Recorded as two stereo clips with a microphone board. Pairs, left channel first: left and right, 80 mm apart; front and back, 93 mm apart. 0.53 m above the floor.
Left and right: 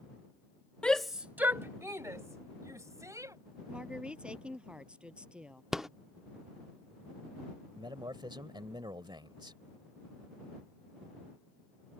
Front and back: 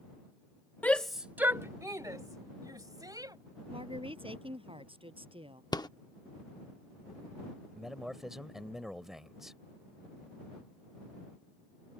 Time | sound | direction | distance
0.8 | a shout | 35° left | ?
3.7 | a woman speaking | 170° right | ?
5.7 | a rattle | 5° right | ?
7.8 | a man speaking | 95° right | ?